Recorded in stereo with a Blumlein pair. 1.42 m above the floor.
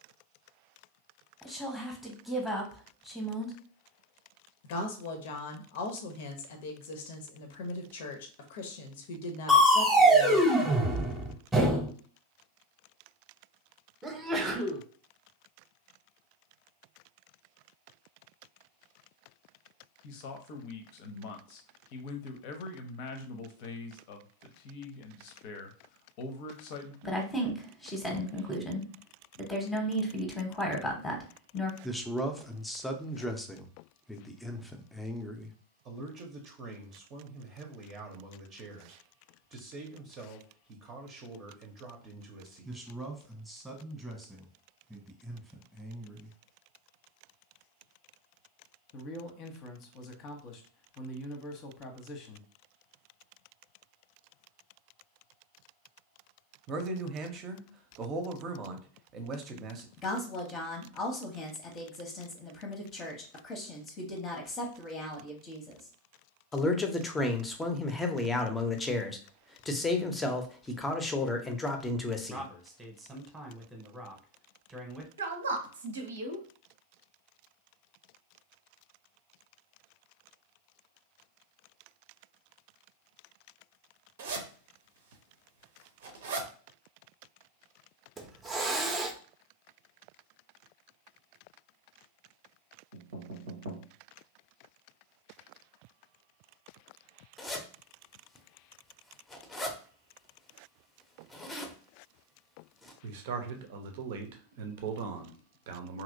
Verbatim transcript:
I shall have to give up, she moaned. The Gospel of John also hints at the existence in the primitive church of Christians who did not accept the He sought for weeks and months. He went through every imaginable phase of fatigue and despair, overexcitement. But I think, she said in conclusion, that there's no need for you to inquire about that, nor... This rough and sudden dressing made the infant angry. A lurch of the train swung him heavily out among the chairs. To save himself, he caught a shoulder and dropped into a seat. This rough and sudden dressing made the infant angry. The real inference was accomplished when the universal proposition. Northern New Hampshire, the whole of Vermont, and western Massachusetts. The Gospel of John also hints at the existence in the primitive church of Christians who did not accept the reality of Jesus. A lurch of the train swung him heavily out among the chairs. To save himself, he caught a shoulder and dropped into a seat. Robert stayed some time within the rock, during which... Draw lots, do you? We started a little late and pulled on down the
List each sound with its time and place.
1.4 s a woman speaking: straight ahead, 1.0 m
4.6 s a woman speaking: 55° left, 0.7 m
9.5 s crushing: 10° right, 0.9 m
14.0 s a sneeze: 15° right, 0.9 m
20.0 s a man speaking: 45° left, 0.7 m
27.0 s a woman speaking: 10° left, 0.9 m
31.8 s a man speaking: 5° left, 0.6 m
35.9 s a man speaking: 30° right, 0.7 m
42.6 s a man speaking: 5° right, 1.1 m
48.9 s a man speaking: 35° left, 0.8 m
56.7 s a man speaking: 30° right, 0.7 m
60.0 s a woman speaking: 30° left, 0.8 m
66.5 s a man speaking: 10° left, 0.7 m
72.3 s a man speaking: 10° right, 1.0 m
75.2 s a woman speaking: 70° right, 0.8 m
84.2 s a zipper: 60° right, 0.7 m
88.2 s a hiss: 15° right, 0.6 m
92.9 s knocking: 65° right, 0.7 m
97.4 s a zipper: 10° left, 0.7 m
103.0 s a man speaking: 50° right, 0.6 m